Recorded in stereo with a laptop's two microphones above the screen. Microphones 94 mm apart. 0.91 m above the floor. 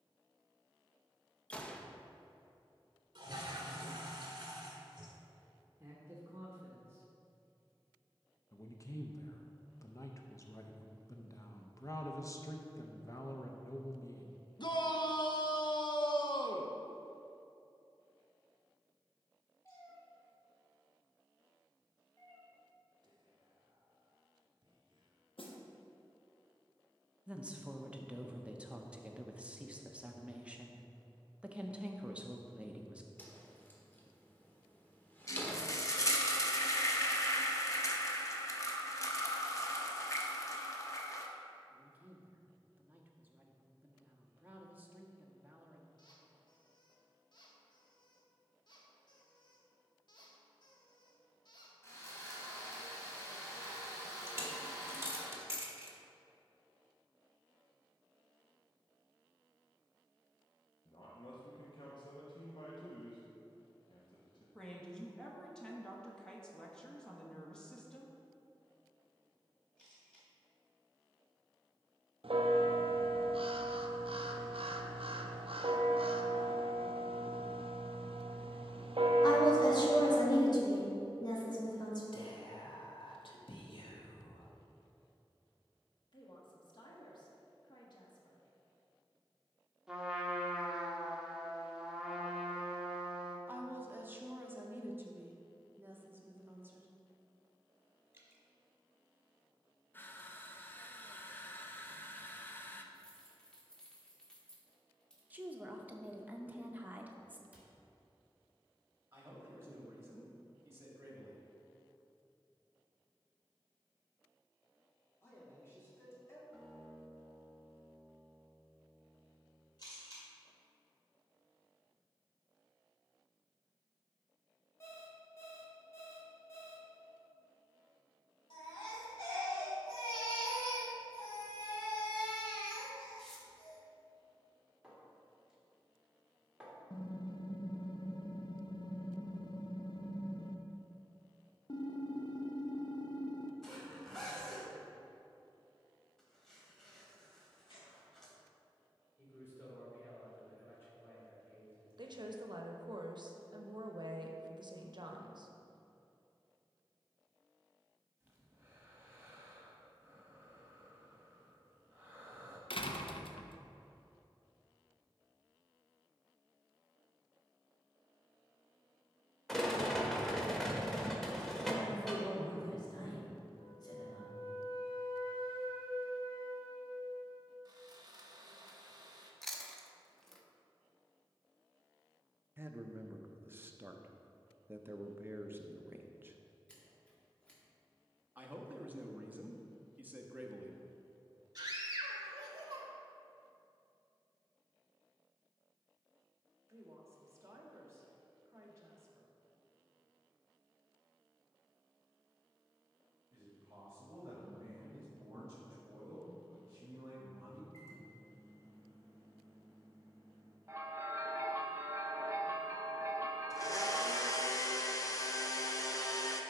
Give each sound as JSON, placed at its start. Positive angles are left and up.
{"t": 1.5, "sound": "a gunshot", "side_deg": 15, "distance_m": 0.7}
{"t": 3.1, "sound": "a toilet flushing", "side_deg": -55, "distance_m": 1.5}
{"t": 5.8, "sound": "a man speaking", "side_deg": -25, "distance_m": 1.3}
{"t": 8.5, "sound": "a man speaking", "side_deg": 35, "distance_m": 0.6}
{"t": 14.6, "sound": "a shout", "side_deg": 55, "distance_m": 0.7}
{"t": 19.6, "sound": "a cat meowing", "side_deg": 30, "distance_m": 1.9}
{"t": 23.0, "sound": "whispering", "side_deg": -50, "distance_m": 1.5}
{"t": 25.4, "sound": "a snare drum", "side_deg": 70, "distance_m": 1.1}
{"t": 27.3, "sound": "a woman speaking", "side_deg": -10, "distance_m": 0.7}
{"t": 33.2, "sound": "a whoosh", "side_deg": 20, "distance_m": 1.3}
{"t": 35.3, "sound": "frying", "side_deg": 35, "distance_m": 0.6}
{"t": 41.7, "sound": "a man speaking", "side_deg": -20, "distance_m": 1.2}
{"t": 46.0, "sound": "a squeak", "side_deg": 50, "distance_m": 0.8}
{"t": 51.8, "sound": "sawing", "side_deg": 30, "distance_m": 1.7}
{"t": 54.3, "sound": "a dropped coin", "side_deg": -30, "distance_m": 1.2}
{"t": 60.9, "sound": "a man speaking", "side_deg": 55, "distance_m": 1.0}
{"t": 64.5, "sound": "a woman speaking", "side_deg": 10, "distance_m": 1.2}
{"t": 69.8, "sound": "a camera shutter", "side_deg": 5, "distance_m": 1.9}
{"t": 72.2, "sound": "a bell", "side_deg": -80, "distance_m": 0.5}
{"t": 79.2, "sound": "a woman speaking", "side_deg": 50, "distance_m": 2.0}
{"t": 82.1, "sound": "whispering", "side_deg": 65, "distance_m": 1.6}
{"t": 86.1, "sound": "a woman speaking", "side_deg": 50, "distance_m": 1.3}
{"t": 89.9, "sound": "a trumpet", "side_deg": -5, "distance_m": 1.3}
{"t": 93.5, "sound": "a woman speaking", "side_deg": -20, "distance_m": 1.0}
{"t": 98.1, "sound": "dripping", "side_deg": -25, "distance_m": 1.3}
{"t": 99.9, "sound": "crushing", "side_deg": 25, "distance_m": 0.6}
{"t": 102.9, "sound": "keys jangling", "side_deg": 10, "distance_m": 1.8}
{"t": 105.3, "sound": "a woman speaking", "side_deg": -20, "distance_m": 0.6}
{"t": 107.5, "sound": "a cupboard door", "side_deg": -15, "distance_m": 2.0}
{"t": 109.1, "sound": "a man speaking", "side_deg": -25, "distance_m": 2.5}
{"t": 115.2, "sound": "a man speaking", "side_deg": 30, "distance_m": 1.9}
{"t": 116.5, "sound": "a guitar", "side_deg": 5, "distance_m": 1.5}
{"t": 119.8, "sound": "a camera shutter", "side_deg": 50, "distance_m": 1.9}
{"t": 124.8, "sound": "an alarm clock", "side_deg": 30, "distance_m": 1.5}
{"t": 128.5, "sound": "a baby crying", "side_deg": 65, "distance_m": 2.0}
{"t": 133.2, "sound": "tearing paper", "side_deg": 5, "distance_m": 2.0}
{"t": 134.8, "sound": "a clink", "side_deg": -5, "distance_m": 1.9}
{"t": 136.9, "sound": "typing on a keyboard", "side_deg": 50, "distance_m": 0.6}
{"t": 143.6, "sound": "a zipper", "side_deg": 5, "distance_m": 2.0}
{"t": 147.7, "sound": "tearing paper", "side_deg": 65, "distance_m": 1.4}
{"t": 149.2, "sound": "a man speaking", "side_deg": 25, "distance_m": 2.5}
{"t": 152.0, "sound": "a woman speaking", "side_deg": -55, "distance_m": 0.7}
{"t": 158.2, "sound": "breathing", "side_deg": -25, "distance_m": 1.0}
{"t": 162.7, "sound": "a door slam", "side_deg": 65, "distance_m": 0.6}
{"t": 169.5, "sound": "a rattle", "side_deg": 5, "distance_m": 1.4}
{"t": 171.8, "sound": "a man speaking", "side_deg": 50, "distance_m": 2.5}
{"t": 173.6, "sound": "a flute", "side_deg": 80, "distance_m": 1.2}
{"t": 177.7, "sound": "sawing", "side_deg": -45, "distance_m": 0.7}
{"t": 179.4, "sound": "chewing", "side_deg": 5, "distance_m": 0.6}
{"t": 182.6, "sound": "a man speaking", "side_deg": -25, "distance_m": 0.6}
{"t": 186.7, "sound": "scissors", "side_deg": 10, "distance_m": 2.0}
{"t": 188.3, "sound": "a man speaking", "side_deg": -20, "distance_m": 1.1}
{"t": 191.6, "sound": "a scream", "side_deg": -40, "distance_m": 1.1}
{"t": 196.7, "sound": "a woman speaking", "side_deg": -30, "distance_m": 1.6}
{"t": 203.3, "sound": "a man speaking", "side_deg": -30, "distance_m": 1.9}
{"t": 207.7, "sound": "a microwave", "side_deg": 35, "distance_m": 1.3}
{"t": 210.7, "sound": "a bell", "side_deg": -30, "distance_m": 0.5}
{"t": 213.5, "sound": "a blender", "side_deg": 40, "distance_m": 0.6}